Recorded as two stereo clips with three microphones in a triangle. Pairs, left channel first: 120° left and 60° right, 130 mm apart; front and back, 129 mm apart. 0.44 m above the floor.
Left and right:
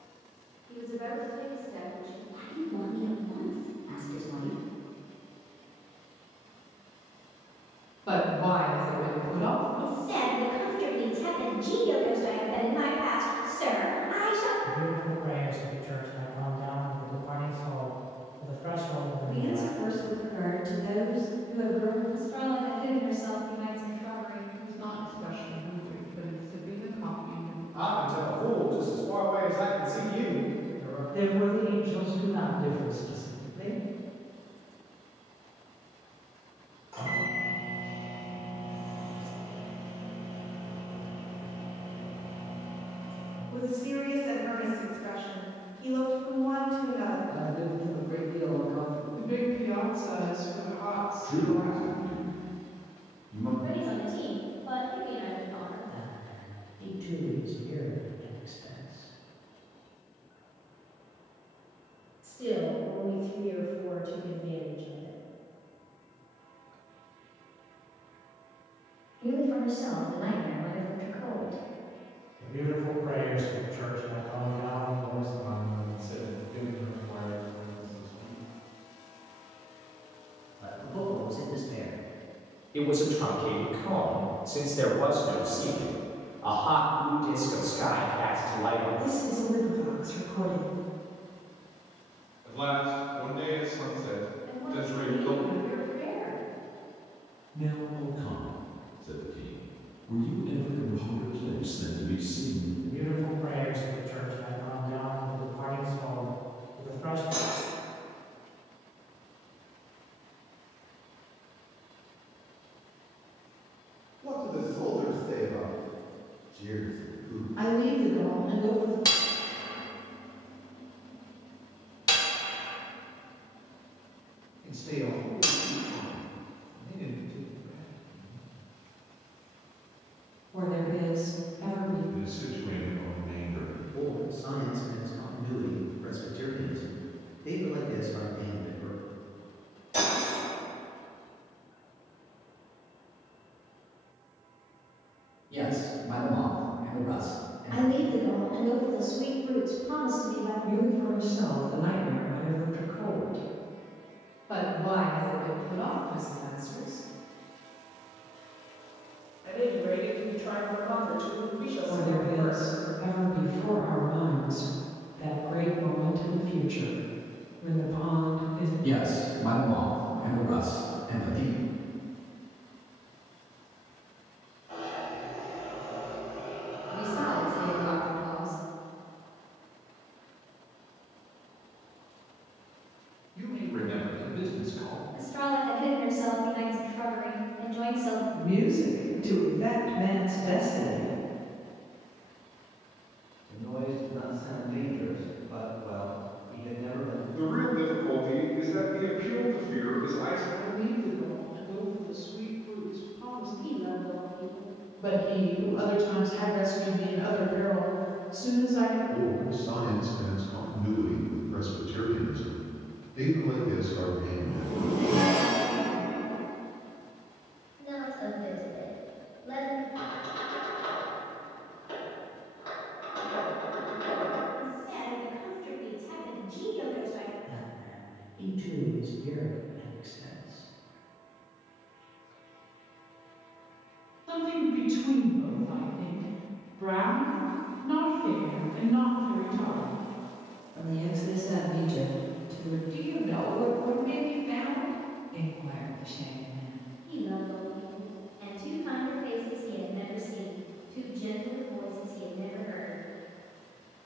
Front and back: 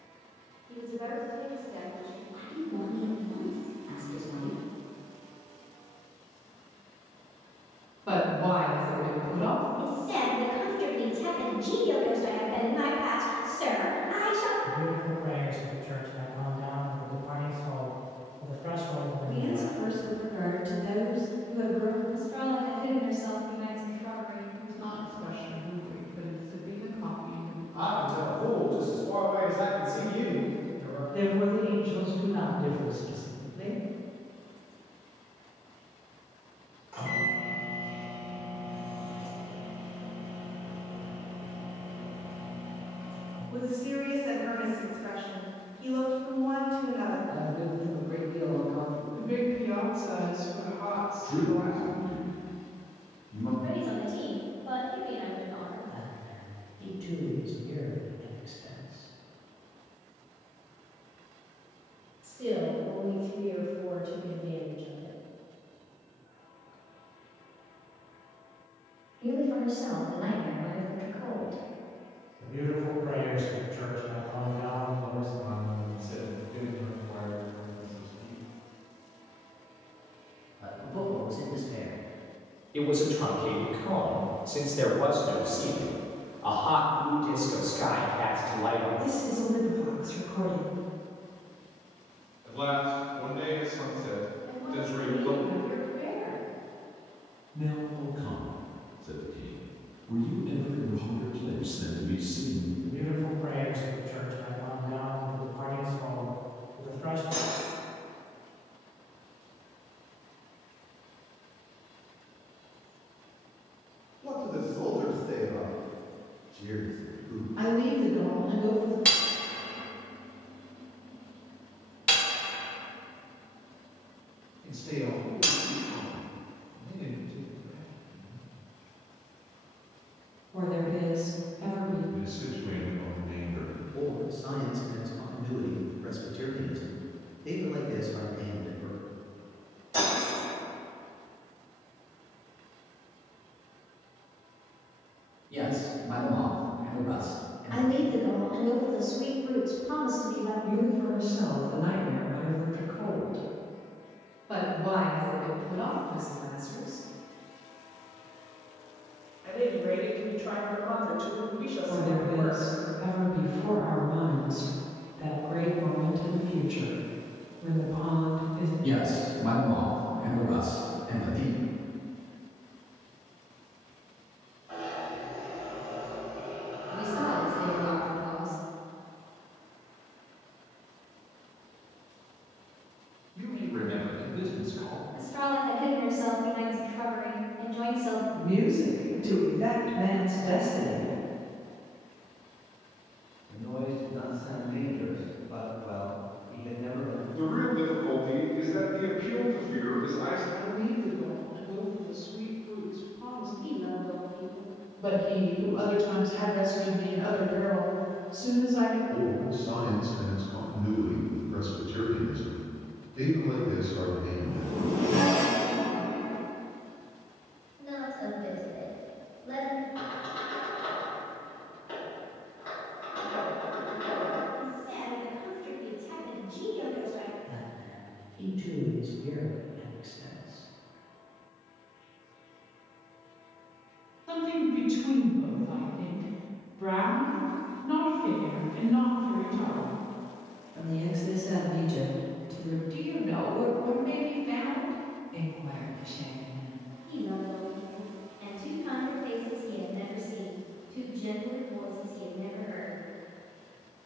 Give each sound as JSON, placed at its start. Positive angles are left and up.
{"t": 0.7, "sound": "a woman speaking", "azimuth_deg": 160, "distance_m": 1.6}
{"t": 2.3, "sound": "a woman speaking", "azimuth_deg": 130, "distance_m": 0.9}
{"t": 8.1, "sound": "a woman speaking", "azimuth_deg": 110, "distance_m": 1.1}
{"t": 9.8, "sound": "a woman speaking", "azimuth_deg": 85, "distance_m": 1.4}
{"t": 14.6, "sound": "a man speaking", "azimuth_deg": 85, "distance_m": 1.9}
{"t": 19.3, "sound": "a woman speaking", "azimuth_deg": 120, "distance_m": 1.3}
{"t": 22.1, "sound": "a woman speaking", "azimuth_deg": 135, "distance_m": 1.5}
{"t": 24.6, "sound": "a woman speaking", "azimuth_deg": -160, "distance_m": 1.4}
{"t": 27.7, "sound": "a man speaking", "azimuth_deg": -135, "distance_m": 1.3}
{"t": 31.1, "sound": "a man speaking", "azimuth_deg": -55, "distance_m": 0.8}
{"t": 36.9, "sound": "a microwave", "azimuth_deg": -120, "distance_m": 1.0}
{"t": 43.5, "sound": "a woman speaking", "azimuth_deg": 155, "distance_m": 1.4}
{"t": 47.3, "sound": "a man speaking", "azimuth_deg": -120, "distance_m": 0.8}
{"t": 49.1, "sound": "a woman speaking", "azimuth_deg": 100, "distance_m": 2.0}
{"t": 51.2, "sound": "a man speaking", "azimuth_deg": 15, "distance_m": 0.8}
{"t": 53.6, "sound": "a woman speaking", "azimuth_deg": 110, "distance_m": 0.9}
{"t": 55.9, "sound": "a man speaking", "azimuth_deg": 65, "distance_m": 1.7}
{"t": 62.2, "sound": "a woman speaking", "azimuth_deg": 150, "distance_m": 1.3}
{"t": 69.2, "sound": "a woman speaking", "azimuth_deg": 80, "distance_m": 2.0}
{"t": 72.4, "sound": "a man speaking", "azimuth_deg": -40, "distance_m": 1.0}
{"t": 75.0, "sound": "a man speaking", "azimuth_deg": 75, "distance_m": 1.7}
{"t": 80.6, "sound": "a man speaking", "azimuth_deg": 120, "distance_m": 1.7}
{"t": 82.7, "sound": "a man speaking", "azimuth_deg": 70, "distance_m": 0.9}
{"t": 89.0, "sound": "a woman speaking", "azimuth_deg": 130, "distance_m": 1.8}
{"t": 92.4, "sound": "a man speaking", "azimuth_deg": 85, "distance_m": 1.8}
{"t": 94.5, "sound": "a woman speaking", "azimuth_deg": 25, "distance_m": 1.0}
{"t": 97.5, "sound": "a man speaking", "azimuth_deg": 100, "distance_m": 2.0}
{"t": 102.8, "sound": "a man speaking", "azimuth_deg": 65, "distance_m": 1.2}
{"t": 107.3, "sound": "cutlery clinking", "azimuth_deg": -135, "distance_m": 1.1}
{"t": 114.2, "sound": "a man speaking", "azimuth_deg": -100, "distance_m": 1.1}
{"t": 117.6, "sound": "a woman speaking", "azimuth_deg": 160, "distance_m": 0.8}
{"t": 119.0, "sound": "hammering", "azimuth_deg": 80, "distance_m": 0.7}
{"t": 124.6, "sound": "a man speaking", "azimuth_deg": 90, "distance_m": 1.5}
{"t": 130.5, "sound": "a woman speaking", "azimuth_deg": 125, "distance_m": 0.8}
{"t": 132.1, "sound": "a man speaking", "azimuth_deg": -170, "distance_m": 1.2}
{"t": 133.9, "sound": "a man speaking", "azimuth_deg": 95, "distance_m": 0.7}
{"t": 139.9, "sound": "cutlery clinking", "azimuth_deg": 120, "distance_m": 1.8}
{"t": 145.5, "sound": "a man speaking", "azimuth_deg": -115, "distance_m": 1.2}
{"t": 147.7, "sound": "a woman speaking", "azimuth_deg": -95, "distance_m": 1.1}
{"t": 150.6, "sound": "a woman speaking", "azimuth_deg": 170, "distance_m": 1.3}
{"t": 154.5, "sound": "a woman speaking", "azimuth_deg": 110, "distance_m": 1.1}
{"t": 159.4, "sound": "a woman speaking", "azimuth_deg": 80, "distance_m": 1.5}
{"t": 161.9, "sound": "a woman speaking", "azimuth_deg": 95, "distance_m": 1.8}
{"t": 168.8, "sound": "a man speaking", "azimuth_deg": 80, "distance_m": 1.9}
{"t": 174.7, "sound": "a zipper", "azimuth_deg": 100, "distance_m": 1.0}
{"t": 176.9, "sound": "a woman speaking", "azimuth_deg": 100, "distance_m": 1.6}
{"t": 183.3, "sound": "a man speaking", "azimuth_deg": -160, "distance_m": 1.1}
{"t": 185.1, "sound": "a woman speaking", "azimuth_deg": 90, "distance_m": 1.3}
{"t": 188.3, "sound": "a woman speaking", "azimuth_deg": 120, "distance_m": 1.2}
{"t": 193.5, "sound": "a man speaking", "azimuth_deg": -25, "distance_m": 0.9}
{"t": 197.3, "sound": "a man speaking", "azimuth_deg": 0, "distance_m": 0.9}
{"t": 200.5, "sound": "a woman speaking", "azimuth_deg": 65, "distance_m": 1.8}
{"t": 203.6, "sound": "a woman speaking", "azimuth_deg": 95, "distance_m": 1.7}
{"t": 205.0, "sound": "a woman speaking", "azimuth_deg": 160, "distance_m": 1.2}
{"t": 209.1, "sound": "a man speaking", "azimuth_deg": 110, "distance_m": 2.0}
{"t": 214.4, "sound": "a zipper", "azimuth_deg": 125, "distance_m": 1.7}
{"t": 217.8, "sound": "a woman speaking", "azimuth_deg": 90, "distance_m": 2.0}
{"t": 219.9, "sound": "a squeak", "azimuth_deg": 75, "distance_m": 1.5}
{"t": 224.6, "sound": "a woman speaking", "azimuth_deg": 160, "distance_m": 1.4}
{"t": 227.4, "sound": "a man speaking", "azimuth_deg": 100, "distance_m": 1.3}
{"t": 234.3, "sound": "a woman speaking", "azimuth_deg": -75, "distance_m": 1.2}
{"t": 240.8, "sound": "a woman speaking", "azimuth_deg": -95, "distance_m": 1.0}
{"t": 242.9, "sound": "a woman speaking", "azimuth_deg": -70, "distance_m": 1.2}
{"t": 247.1, "sound": "a woman speaking", "azimuth_deg": -170, "distance_m": 1.5}